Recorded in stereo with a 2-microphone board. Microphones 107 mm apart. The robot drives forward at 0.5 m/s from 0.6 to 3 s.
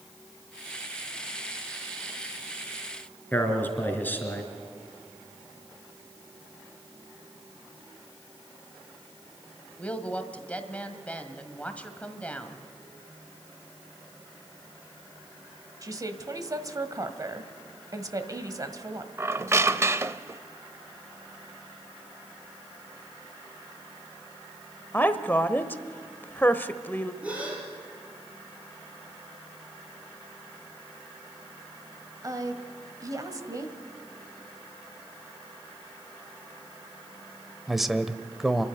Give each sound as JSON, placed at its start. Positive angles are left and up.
{"t": 3.3, "sound": "a man speaking", "side_deg": 15, "distance_m": 3.5}
{"t": 9.8, "sound": "a woman speaking", "side_deg": 15, "distance_m": 1.8}
{"t": 15.8, "sound": "a woman speaking", "side_deg": -35, "distance_m": 1.6}
{"t": 19.2, "sound": "a squeak", "side_deg": -25, "distance_m": 0.5}
{"t": 24.9, "sound": "a woman speaking", "side_deg": 20, "distance_m": 0.9}
{"t": 27.2, "sound": "a gasp", "side_deg": -15, "distance_m": 6.5}
{"t": 32.2, "sound": "a woman speaking", "side_deg": -35, "distance_m": 1.8}
{"t": 37.7, "sound": "a man speaking", "side_deg": 0, "distance_m": 0.9}